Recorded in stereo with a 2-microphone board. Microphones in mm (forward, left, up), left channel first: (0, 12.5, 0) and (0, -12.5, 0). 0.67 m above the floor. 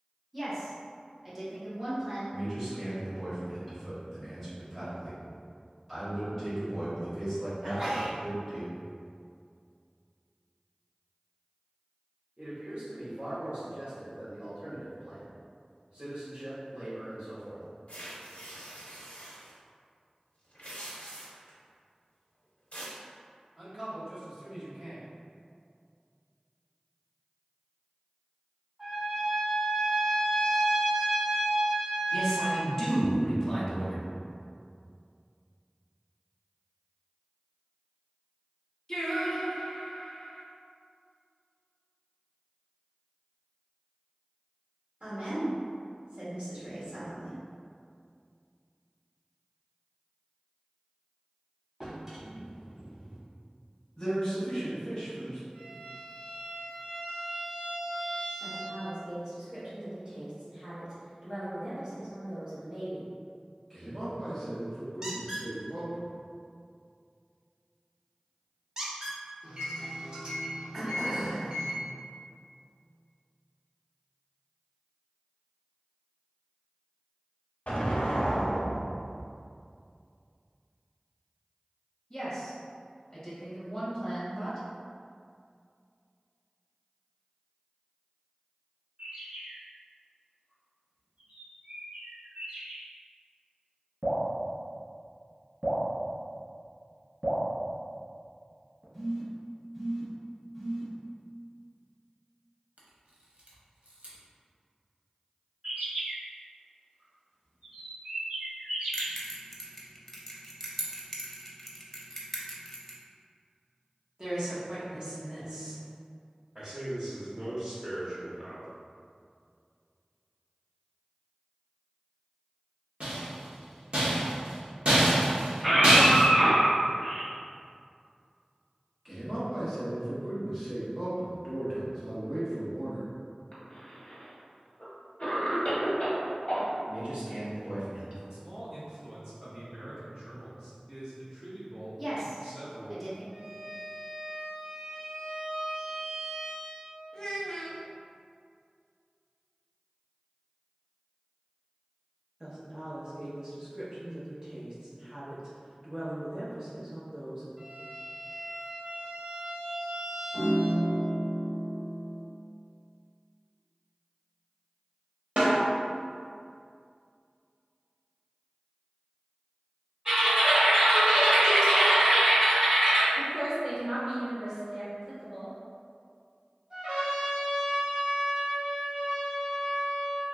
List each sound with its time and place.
0.3 s a woman speaking: 5° right (ahead or behind), 1.4 m; by 2.2 s 25° right (ahead or behind), 1.1 m
2.3 s a man speaking: 10° right (ahead or behind), 1.5 m
7.6 s a sneeze: 20° right (ahead or behind), 1.1 m
12.4 s a man speaking: 70° right (ahead or behind), 1.3 m
17.9 s tearing paper: 60° left (ahead or behind), 0.9 m
23.6 s a man speaking: 25° right (ahead or behind), 1.7 m
28.8 s a trumpet: 20° right (ahead or behind), 1.4 m
32.1 s a man speaking: 20° left (ahead or behind), 1.0 m
38.9 s singing: 20° left (ahead or behind), 0.7 m
45.0 s a woman speaking: 55° right (ahead or behind), 1.9 m
51.8 s a drawer: 20° right (ahead or behind), 1.1 m
54.0 s a man speaking: 30° left (ahead or behind), 1.3 m
55.5 s a violin: 25° left (ahead or behind), 1.3 m
58.4 s a woman speaking: 40° right (ahead or behind), 1.8 m
63.7 s a man speaking: 10° right (ahead or behind), 1.2 m
65.0 s a squeak: 25° right (ahead or behind), 0.5 m
69.4 s a microwave: 35° right (ahead or behind), 1.1 m
70.7 s throat clearing: 5° left (ahead or behind), 0.8 m
77.7 s an explosion: 80° left, 0.7 m
82.1 s a woman speaking: 20° left (ahead or behind), 0.9 m
89.0 s a bird: 50° right (ahead or behind), 1.1 m
94.0 s dripping: 75° right (ahead or behind), 1.6 m
98.9 s a phone buzzing: 5° right (ahead or behind), 0.6 m
102.8 s a camera shutter: 65° right (ahead or behind), 0.8 m
105.6 s a bird: 45° right (ahead or behind), 1.6 m
108.9 s a bell: 15° left (ahead or behind), 0.5 m
114.2 s a woman speaking: 30° right (ahead or behind), 1.2 m
116.5 s a man speaking: 40° right (ahead or behind), 1.0 m
123.0 s a rattle: 50° right (ahead or behind), 1.0 m
125.5 s a scream: 25° right (ahead or behind), 1.3 m
129.1 s a man speaking: 20° right (ahead or behind), 1.0 m
133.5 s a cough: 40° left (ahead or behind), 1.2 m
136.9 s a man speaking: 50° right (ahead or behind), 1.1 m
138.3 s a man speaking: 35° right (ahead or behind), 1.4 m
142.0 s a woman speaking: 5° right (ahead or behind), 0.9 m
143.3 s a violin: 15° right (ahead or behind), 0.8 m
147.1 s a child speaking: 25° left (ahead or behind), 0.5 m
152.4 s a woman speaking: 30° right (ahead or behind), 0.9 m
157.6 s a violin: 40° right (ahead or behind), 0.6 m
160.3 s a piano: 80° left, 0.7 m
165.4 s a snare drum: 70° right (ahead or behind), 1.0 m
170.1 s typing on a keyboard: 30° right (ahead or behind), 1.9 m
173.2 s a woman speaking: 25° right (ahead or behind), 1.1 m
176.7 s a trumpet: 45° right (ahead or behind), 1.5 m